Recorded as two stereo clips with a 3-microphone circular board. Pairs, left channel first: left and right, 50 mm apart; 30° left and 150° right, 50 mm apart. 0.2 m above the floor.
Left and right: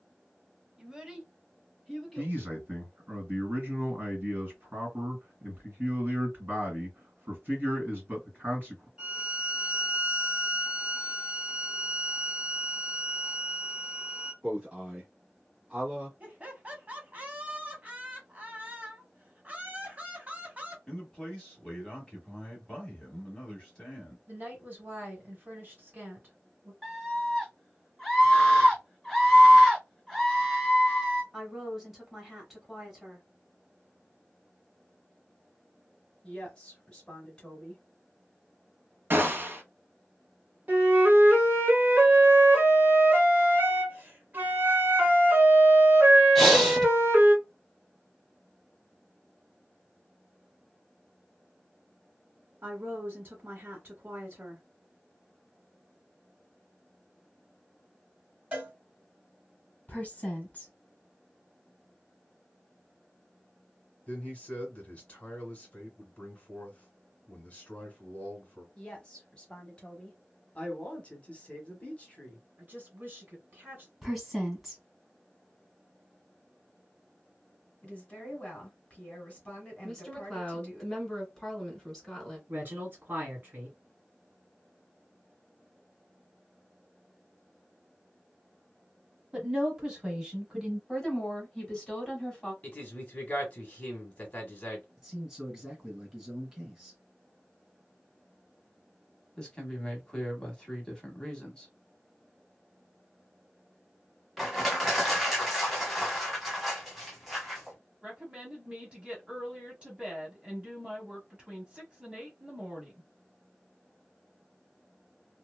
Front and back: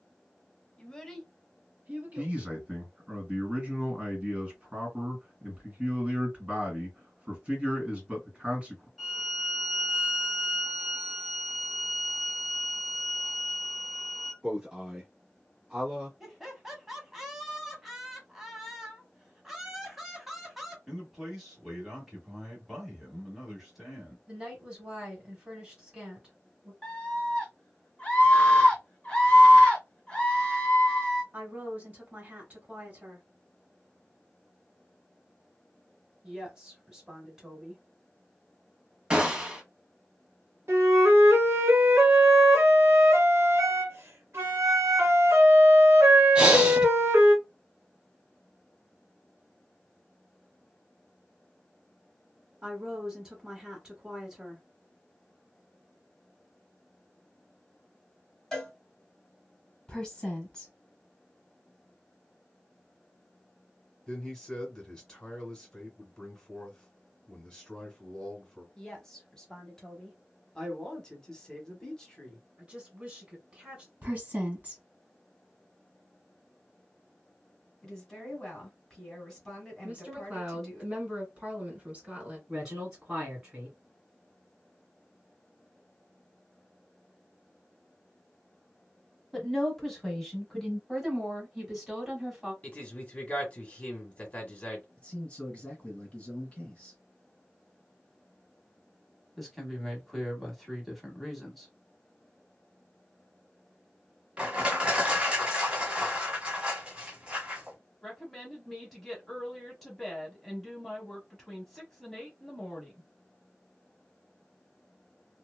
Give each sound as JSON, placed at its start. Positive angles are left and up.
{"t": 0.8, "sound": "a child speaking", "azimuth_deg": -30, "distance_m": 0.7}
{"t": 2.2, "sound": "a man speaking", "azimuth_deg": -100, "distance_m": 2.0}
{"t": 9.0, "sound": "a violin", "azimuth_deg": -55, "distance_m": 1.1}
{"t": 14.4, "sound": "a man speaking", "azimuth_deg": -110, "distance_m": 1.0}
{"t": 16.2, "sound": "laughter", "azimuth_deg": -70, "distance_m": 1.1}
{"t": 20.9, "sound": "a man speaking", "azimuth_deg": 130, "distance_m": 1.0}
{"t": 24.3, "sound": "a woman speaking", "azimuth_deg": -90, "distance_m": 1.8}
{"t": 26.8, "sound": "a scream", "azimuth_deg": 15, "distance_m": 1.5}
{"t": 31.3, "sound": "a woman speaking", "azimuth_deg": -175, "distance_m": 1.7}
{"t": 36.2, "sound": "a woman speaking", "azimuth_deg": 145, "distance_m": 1.2}
{"t": 39.1, "sound": "a gunshot", "azimuth_deg": -90, "distance_m": 0.7}
{"t": 40.7, "sound": "a flute", "azimuth_deg": -140, "distance_m": 1.0}
{"t": 46.4, "sound": "breathing", "azimuth_deg": 170, "distance_m": 0.8}
{"t": 52.6, "sound": "a woman speaking", "azimuth_deg": -85, "distance_m": 1.2}
{"t": 58.5, "sound": "a cowbell", "azimuth_deg": -45, "distance_m": 1.5}
{"t": 59.9, "sound": "a woman speaking", "azimuth_deg": 90, "distance_m": 1.5}
{"t": 64.1, "sound": "a man speaking", "azimuth_deg": 90, "distance_m": 1.3}
{"t": 68.8, "sound": "a woman speaking", "azimuth_deg": 85, "distance_m": 1.0}
{"t": 70.5, "sound": "a man speaking", "azimuth_deg": 90, "distance_m": 1.0}
{"t": 72.6, "sound": "a woman speaking", "azimuth_deg": -90, "distance_m": 1.8}
{"t": 74.0, "sound": "a woman speaking", "azimuth_deg": 180, "distance_m": 1.7}
{"t": 77.8, "sound": "a woman speaking", "azimuth_deg": 105, "distance_m": 1.7}
{"t": 79.8, "sound": "a woman speaking", "azimuth_deg": 170, "distance_m": 1.8}
{"t": 82.5, "sound": "a man speaking", "azimuth_deg": -75, "distance_m": 1.7}
{"t": 89.3, "sound": "a woman speaking", "azimuth_deg": -45, "distance_m": 1.0}
{"t": 90.9, "sound": "a woman speaking", "azimuth_deg": 135, "distance_m": 1.5}
{"t": 92.6, "sound": "a man speaking", "azimuth_deg": 55, "distance_m": 1.1}
{"t": 95.0, "sound": "a man speaking", "azimuth_deg": -20, "distance_m": 1.9}
{"t": 99.4, "sound": "a man speaking", "azimuth_deg": 115, "distance_m": 1.0}
{"t": 104.4, "sound": "crushing", "azimuth_deg": 180, "distance_m": 1.0}
{"t": 108.0, "sound": "a woman speaking", "azimuth_deg": -55, "distance_m": 1.2}